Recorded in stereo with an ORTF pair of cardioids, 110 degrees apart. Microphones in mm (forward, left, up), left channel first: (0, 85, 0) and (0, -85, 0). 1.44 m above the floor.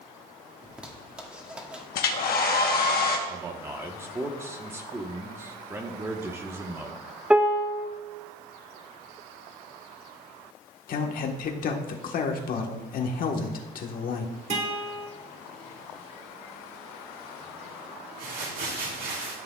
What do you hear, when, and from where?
0.6 s a zipper: 5° right, 1.8 m
1.9 s a hair dryer: 70° left, 1.0 m
3.3 s a man speaking: 15° right, 1.1 m
7.3 s a piano: 5° right, 0.7 m
10.9 s a man speaking: 55° left, 1.3 m
14.5 s a guitar: 35° right, 2 m
18.2 s crumpling: 60° right, 3.5 m